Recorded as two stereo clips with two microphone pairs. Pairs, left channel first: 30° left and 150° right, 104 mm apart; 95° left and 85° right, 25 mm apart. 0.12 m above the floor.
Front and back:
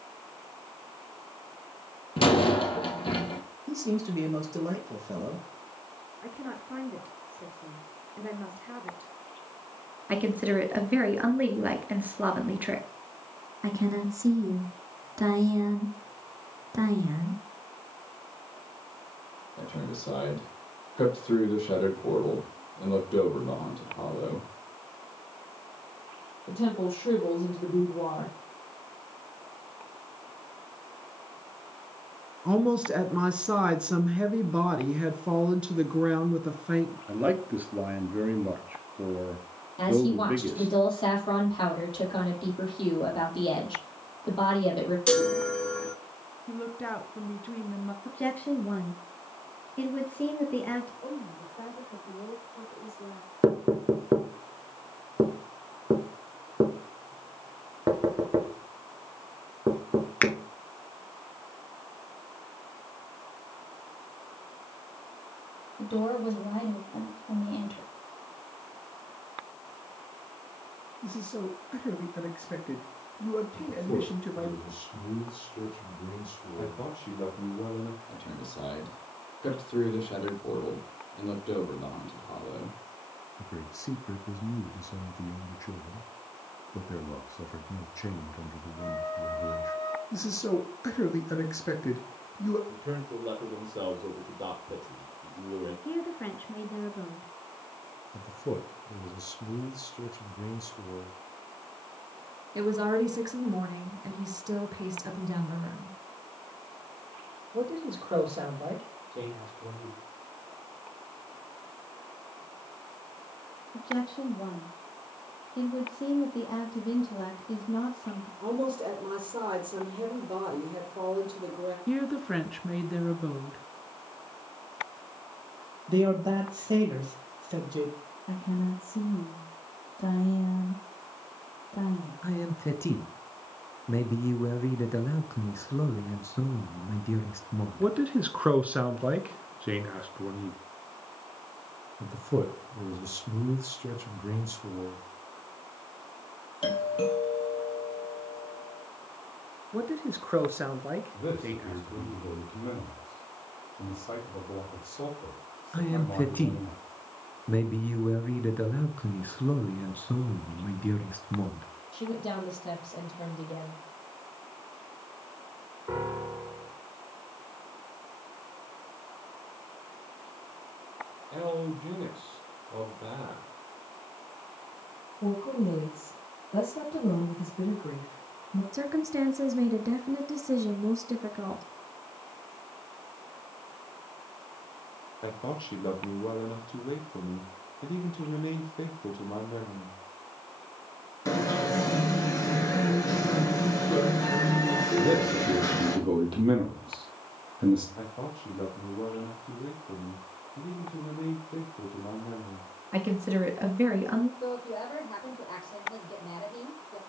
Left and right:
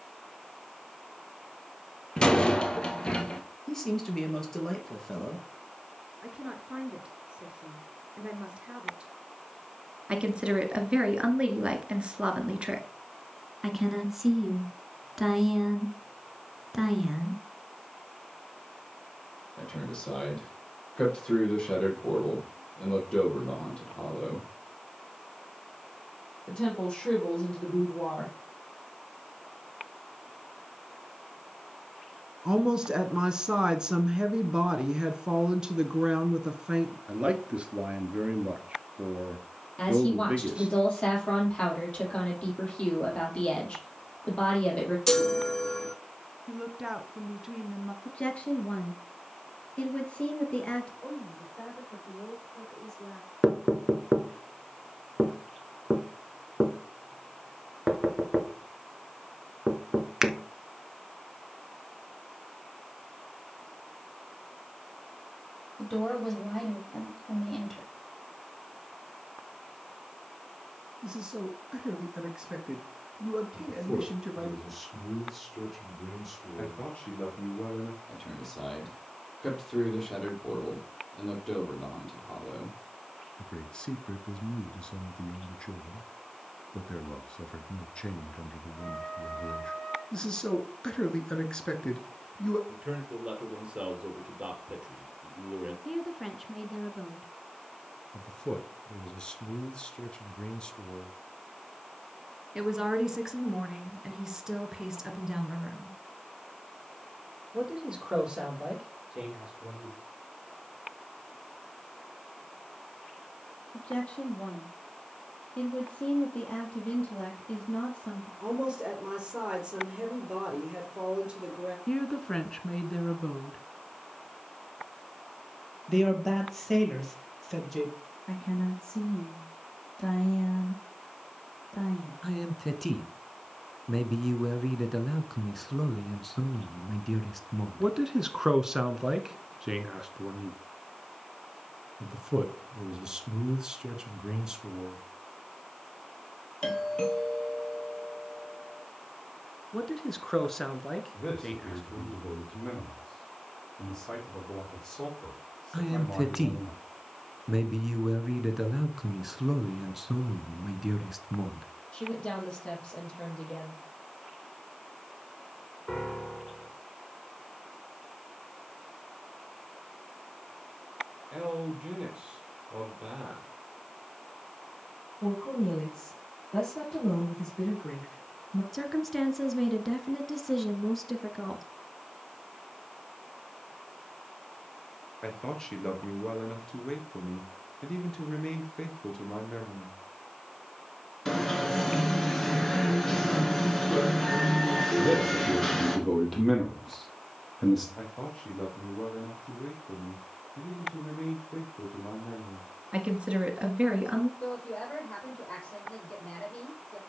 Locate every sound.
2.2 s a door slam: 50° left, 2 m
3.7 s a man speaking: 160° left, 3 m
6.2 s a woman speaking: 85° right, 2 m
10.1 s a woman speaking: 85° right, 2.0 m
13.6 s a woman speaking: 155° right, 1.7 m
19.6 s a man speaking: 45° left, 5.5 m
26.5 s a woman speaking: 50° left, 5 m
32.5 s a woman speaking: 80° right, 1.3 m
37.1 s a man speaking: 85° right, 1.9 m
39.8 s a woman speaking: 60° left, 5 m
45.1 s a chime: 95° left, 1.0 m
46.5 s a woman speaking: 30° right, 1.2 m
48.0 s a woman speaking: 100° left, 3 m
51.0 s a woman speaking: 25° left, 5.5 m
53.4 s knocking: 160° right, 1.7 m
60.2 s a finger snap: 30° right, 1.0 m
65.8 s a woman speaking: 20° left, 5.5 m
71.0 s a man speaking: 30° right, 1.9 m
73.5 s a man speaking: 20° left, 4.5 m
76.6 s a man speaking: 65° left, 3.5 m
78.1 s a man speaking: 20° left, 4.5 m
83.4 s a man speaking: 70° left, 1.5 m
88.8 s a flute: 60° left, 6.5 m
90.1 s a man speaking: 65° left, 1.8 m
92.7 s a man speaking: 120° right, 3 m
95.8 s a woman speaking: 10° left, 1.3 m
98.1 s a man speaking: 65° left, 1.7 m
102.5 s a woman speaking: 140° right, 2.0 m
107.5 s a man speaking: 150° right, 4.5 m
113.7 s a woman speaking: 70° left, 4 m
118.4 s a woman speaking: 125° right, 4 m
121.9 s a woman speaking: 120° left, 1.3 m
125.9 s a man speaking: 175° left, 3.5 m
128.3 s a woman speaking: 45° left, 6 m
132.2 s a man speaking: 20° left, 1.2 m
137.8 s a man speaking: 105° right, 1.2 m
142.0 s a man speaking: 125° right, 1.5 m
146.6 s a doorbell: 50° left, 4 m
149.7 s a man speaking: 165° left, 1.4 m
151.1 s a man speaking: 40° left, 6.5 m
155.7 s a man speaking: 20° right, 1.4 m
161.9 s a woman speaking: 50° left, 5.5 m
165.9 s a piano: 155° left, 3 m
171.3 s a man speaking: 130° right, 4.5 m
175.2 s a woman speaking: 40° left, 6 m
178.7 s a woman speaking: 175° left, 1.6 m
185.2 s a man speaking: 40° left, 2.5 m
191.2 s an alarm: 35° left, 2.5 m
195.0 s a man speaking: 175° right, 4 m
198.0 s a man speaking: 45° left, 3.5 m
202.9 s a woman speaking: 100° right, 2 m
204.4 s a woman speaking: 65° left, 5 m